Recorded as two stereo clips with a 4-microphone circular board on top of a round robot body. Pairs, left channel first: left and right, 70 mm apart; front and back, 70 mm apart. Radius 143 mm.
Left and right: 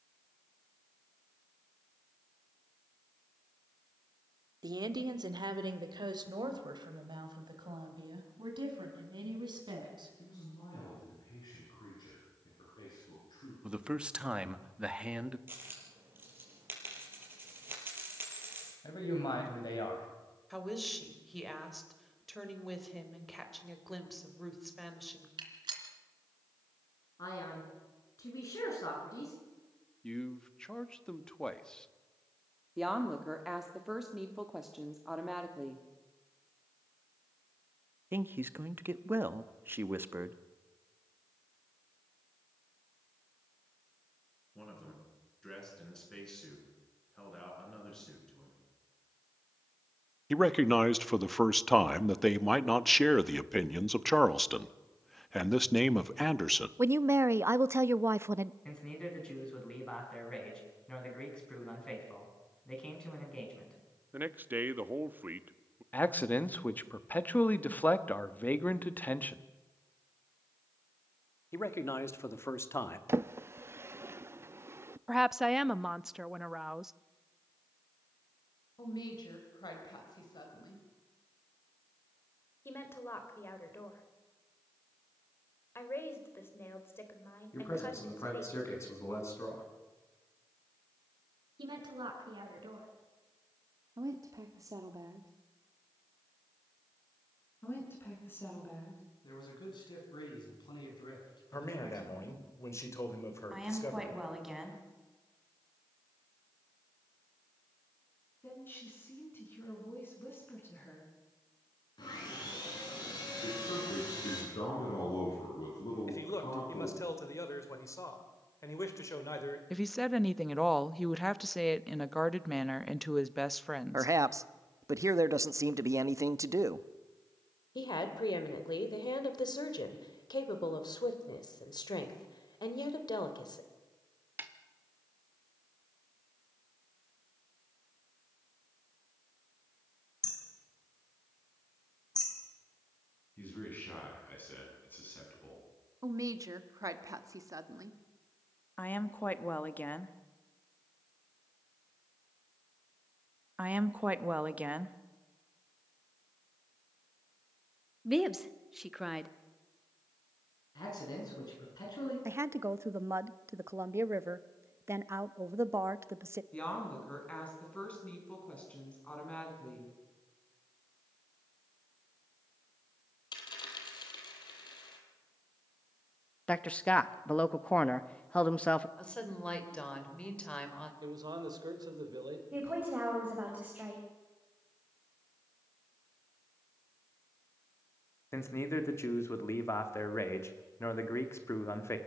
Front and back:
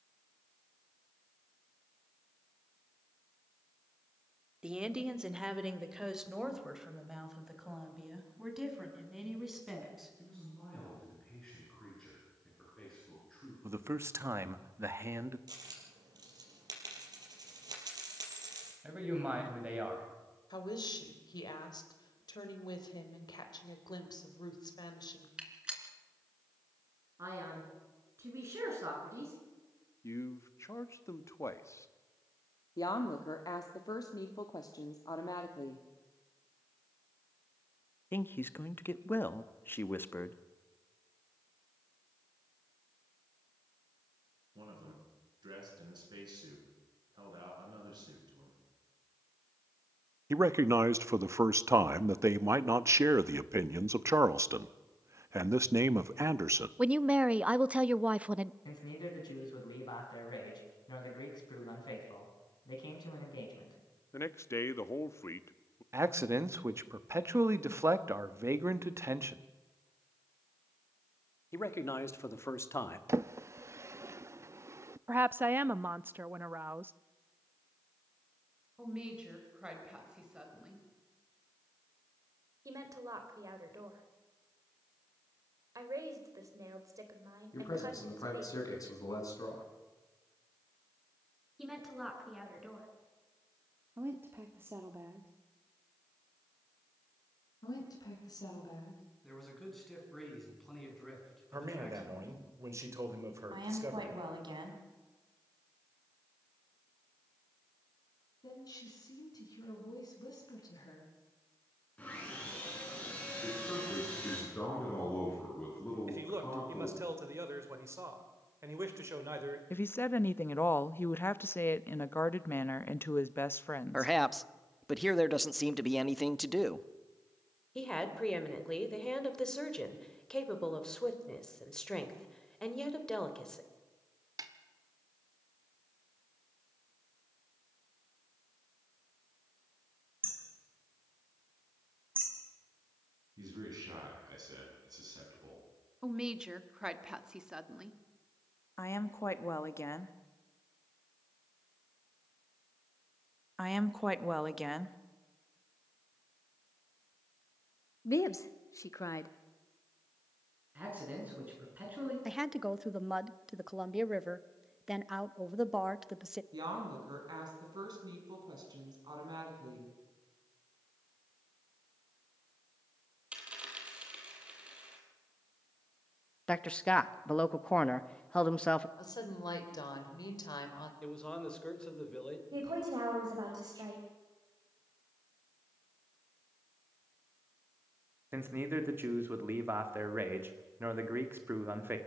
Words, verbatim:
The Indians inhabiting the coast northward from the mouth of the Columbia were different in many respects. For the first time, the hand Ever you mind who they are? How is she? He asked, turning with him and catching a glimpse of Ruth's vanishing. Ion. To be sure, Socrates. You've charged them twice. The onlooker asked the first needful questions automatically. Think he's going to get well, she whispered. One of them, dressed in a spacesuit, held out another suit to him. He recognized for the first time that they might not share the opinions of Charleston, and this name of Anderson. When you marry, I will tell your wife what an... Since neither the Jews would leave off their rage, nor the Greeks prove unfaithful, they came to an engagement. The next day, the whole fleet... Accidents which perpetually deflect our vagrant attention. He recognized for the first time. Perhaps I am a monster when aroused. Oh, Major, cried Patsy suddenly. He meant to lock the outer door. I raised this nailed stick of mine Your and presence cut in the private face. Staircase was the last straw. He meant to lock the outer door. I went to pack the saddlebags. I went to pack the saddlebags. There was a good stiff breeze and plenty of drift. Her manner that morning, when she told him of her I discovery. I am quite well again. Then she seemed to hear a voice whisper to her. The surface is dotted all over with little... If he looked, he must tell to the others what he saw, and he wished to show neither... If he said anything at all, he would have to say it in a guarded manner and to his best friends. Perhaps, but here there doesn't seem to be anything to do. He had, preeminently, the hand of the surgeon, capable of swiftness and strength, and yet of delicacy. He's very shy, I said, and susceptible. Oh, Major, cried Patsy suddenly. I am quite well again. I am quite well again. Bibbs, she cried. Accidents which perpetually... I had to go through the mud to the Columbia River, then out over the bar to the Pacific... The onlooker asked the first needful questions automatically. Doctor Scott, the local coroner, held himself... A sudden light dawned, meantime on... It was on the skirts of the village. The appointed hour was about to strike. Since neither the Jews would leave off their rage, nor the Greeks prove unfaithful.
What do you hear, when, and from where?
4.6 s a woman speaking: 100° right, 1.6 m; by 10.1 s 90° right, 6 m
10.2 s a man speaking: 85° left, 9.5 m
13.6 s a man speaking: 160° right, 1.3 m
15.5 s a dropped coin: 150° right, 5 m
18.8 s a man speaking: 110° left, 5 m
20.5 s a woman speaking: straight ahead, 3.5 m
25.4 s a gunshot: 105° right, 3 m
27.2 s a man speaking: 130° left, 7.5 m
30.0 s a man speaking: 15° left, 1.5 m
32.8 s a woman speaking: 5° right, 1.5 m
38.1 s a man speaking: 45° right, 1.0 m
44.5 s a man speaking: 170° left, 9 m
50.3 s a man speaking: straight behind, 0.9 m
56.8 s a woman speaking: 115° right, 0.7 m
58.6 s a man speaking: 10° left, 6.5 m
64.1 s a man speaking: 35° right, 1.0 m
65.9 s a man speaking: 150° left, 1.1 m
71.5 s a man speaking: 45° left, 1.5 m
73.1 s a drawer: 140° right, 0.5 m
75.1 s a woman speaking: 170° right, 0.6 m
78.8 s a woman speaking: 105° left, 4 m
82.7 s a woman speaking: 145° left, 3.5 m
87.5 s a man speaking: 40° left, 6 m
91.6 s a woman speaking: 90° right, 6 m
94.0 s a woman speaking: 125° right, 1.5 m
97.6 s a woman speaking: 30° left, 6.5 m
99.2 s a man speaking: 90° left, 7.5 m
101.5 s a man speaking: 135° left, 3 m
103.5 s a woman speaking: 175° right, 4.5 m
108.4 s a woman speaking: 30° left, 8.5 m
112.0 s sawing: 75° left, 10 m
113.4 s a man speaking: 75° left, 6.5 m
116.1 s a man speaking: 135° left, 2.5 m
119.7 s a woman speaking: 5° left, 0.6 m
123.9 s a man speaking: 90° right, 0.8 m
127.8 s a woman speaking: 80° left, 2.5 m
134.4 s a snare drum: 150° right, 1.7 m
140.2 s hammering: 120° left, 4 m
143.4 s a man speaking: 155° left, 8 m
146.0 s a woman speaking: 100° right, 1.7 m
148.8 s a woman speaking: 35° left, 1.2 m
153.6 s a woman speaking: 95° right, 1.1 m
158.1 s a woman speaking: 5° right, 1.0 m
160.8 s a man speaking: 115° left, 8.5 m
162.2 s a woman speaking: 100° right, 1.0 m
166.5 s a woman speaking: 165° left, 6.5 m
173.3 s a dropped coin: 110° left, 2.5 m
176.5 s a man speaking: 50° left, 0.8 m
179.0 s a woman speaking: 15° left, 3.5 m
181.0 s a man speaking: 75° right, 3.5 m
182.5 s a woman speaking: 160° right, 3.5 m
188.3 s a man speaking: 130° left, 2 m